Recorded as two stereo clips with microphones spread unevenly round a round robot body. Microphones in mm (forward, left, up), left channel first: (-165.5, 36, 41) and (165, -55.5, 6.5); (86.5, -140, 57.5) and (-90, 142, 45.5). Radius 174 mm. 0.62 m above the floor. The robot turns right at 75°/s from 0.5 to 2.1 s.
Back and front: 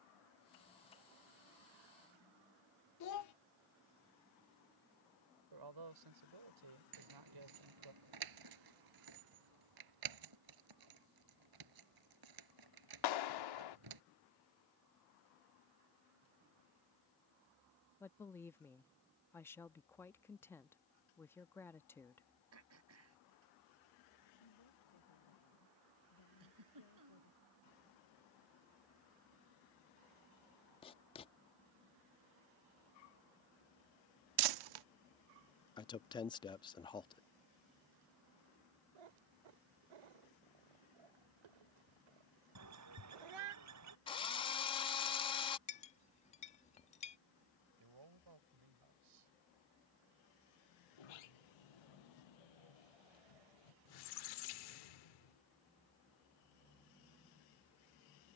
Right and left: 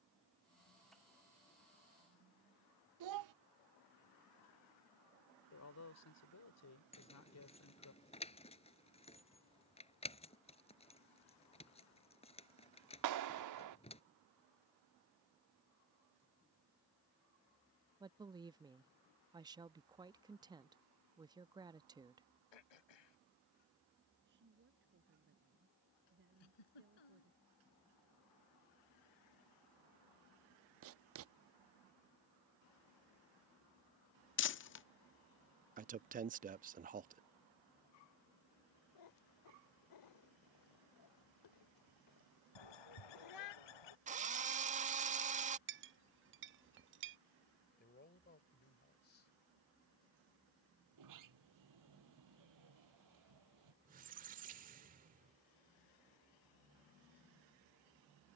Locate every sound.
3.0 s a child speaking: 125° left
5.5 s a man speaking: 15° right
6.9 s keys jangling: 15° left
13.0 s a clap: 145° left
18.0 s a woman speaking: 75° left
22.5 s throat clearing: 65° right
24.3 s a woman speaking: straight behind
26.4 s a giggle: 50° right
30.8 s writing: 90° left
34.4 s crumpling: straight ahead
35.8 s a man speaking: 90° left
39.0 s a cat meowing: 25° right
42.5 s a bird: 60° right
44.1 s a drill: 95° left
45.7 s a clink: 95° left
47.8 s a man speaking: 5° left
50.9 s a sliding door: 155° left
53.9 s a squeak: 170° right